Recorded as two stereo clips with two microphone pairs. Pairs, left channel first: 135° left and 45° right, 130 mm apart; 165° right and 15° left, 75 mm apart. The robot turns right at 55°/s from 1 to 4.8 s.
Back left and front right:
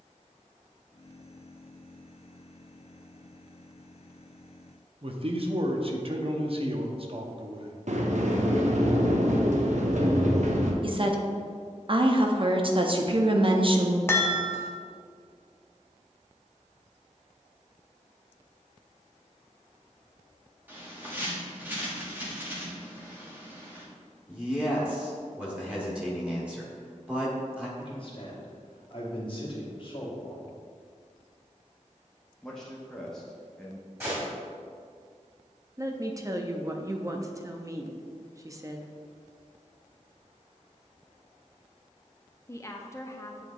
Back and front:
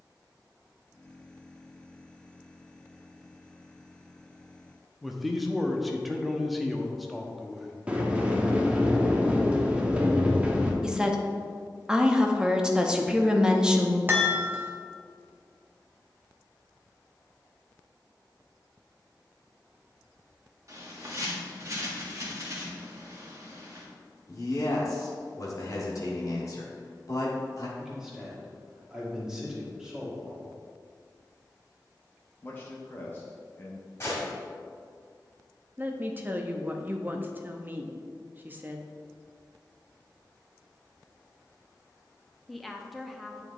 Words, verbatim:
With these words, he turned on his heel and stalked away. He said, I have heard that superior men should... Yes, was the hesitating answer. But I can stand. I've been sitting so long. Much depressed and... Let me tell you what you want to tell me, she said. The after half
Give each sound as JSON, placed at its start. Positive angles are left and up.
{"t": 5.0, "sound": "a man speaking", "azimuth_deg": -75, "distance_m": 0.7}
{"t": 7.9, "sound": "a sliding door", "azimuth_deg": -55, "distance_m": 0.8}
{"t": 10.8, "sound": "a woman speaking", "azimuth_deg": -60, "distance_m": 0.6}
{"t": 14.1, "sound": "a chime", "azimuth_deg": 65, "distance_m": 0.8}
{"t": 20.7, "sound": "a bird", "azimuth_deg": 25, "distance_m": 1.5}
{"t": 24.3, "sound": "a man speaking", "azimuth_deg": -125, "distance_m": 1.4}
{"t": 27.8, "sound": "a man speaking", "azimuth_deg": 95, "distance_m": 1.6}
{"t": 32.4, "sound": "a man speaking", "azimuth_deg": -145, "distance_m": 0.9}
{"t": 34.0, "sound": "a gunshot", "azimuth_deg": -115, "distance_m": 2.0}
{"t": 35.8, "sound": "a woman speaking", "azimuth_deg": -10, "distance_m": 0.6}
{"t": 42.5, "sound": "a woman speaking", "azimuth_deg": 100, "distance_m": 0.6}